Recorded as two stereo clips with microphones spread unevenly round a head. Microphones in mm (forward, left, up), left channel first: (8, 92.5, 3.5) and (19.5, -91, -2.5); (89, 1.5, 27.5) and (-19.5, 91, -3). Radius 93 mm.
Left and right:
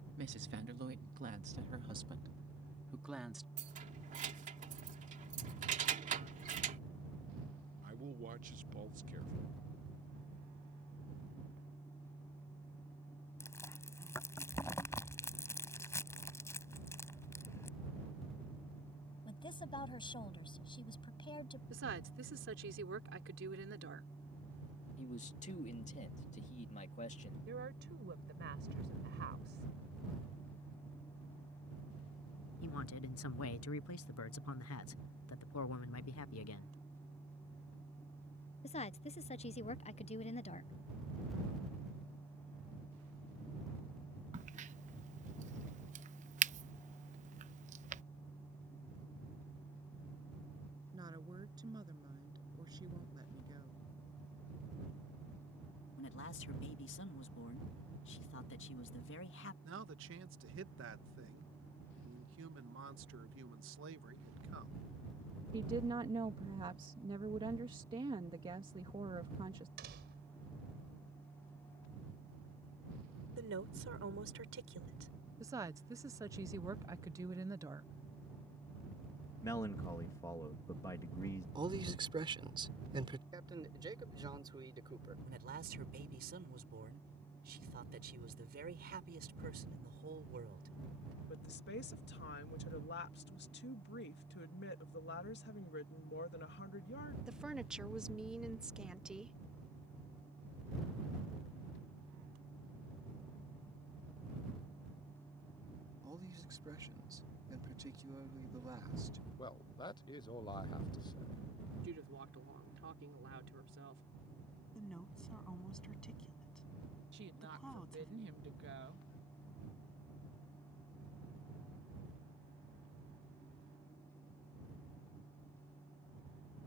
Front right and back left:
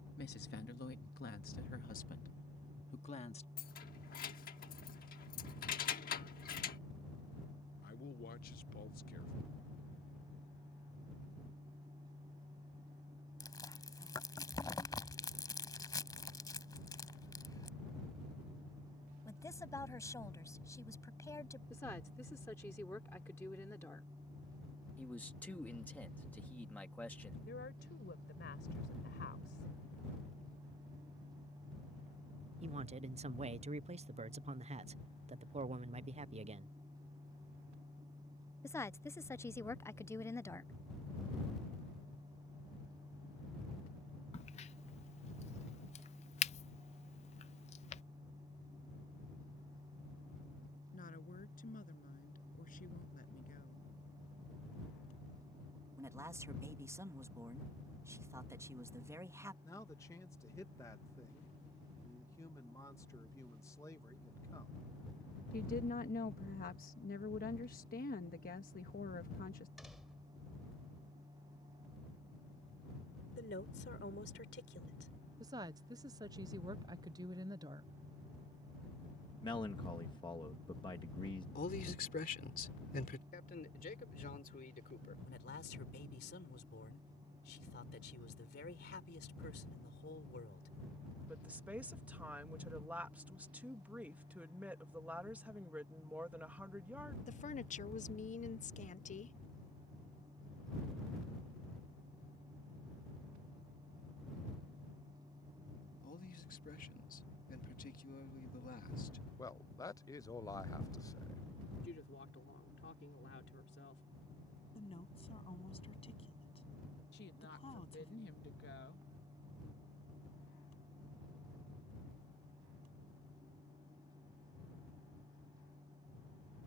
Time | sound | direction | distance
0.2 | a woman speaking | 65° right | ?
3.6 | keys jangling | 35° right | ?
7.8 | a man speaking | 40° right | ?
13.4 | chewing | 20° left | ?
19.2 | a woman speaking | 30° left | ?
21.7 | a woman speaking | 115° right | ?
25.0 | a man speaking | 40° left | ?
27.5 | a woman speaking | 55° right | ?
32.6 | a man speaking | 100° left | ?
38.6 | a woman speaking | 35° left | ?
44.3 | a crack | 45° right | ?
50.9 | a woman speaking | 15° right | ?
56.0 | a man speaking | 70° left | ?
59.6 | a man speaking | 115° right | ?
65.5 | a woman speaking | 20° right | ?
69.8 | a door slam | 125° right | ?
73.4 | a woman speaking | 70° right | ?
75.4 | a woman speaking | 160° right | ?
79.4 | a man speaking | 20° left | ?
81.5 | a man speaking | 20° right | ?
83.3 | a man speaking | 15° right | ?
85.2 | a man speaking | 45° right | ?
91.3 | a woman speaking | 60° left | ?
97.3 | a woman speaking | straight ahead | ?
106.0 | a man speaking | 15° right | ?
109.4 | a man speaking | 30° left | ?
111.8 | a woman speaking | 65° right | ?
114.8 | a woman speaking | 5° left | ?
117.1 | a woman speaking | 55° right | ?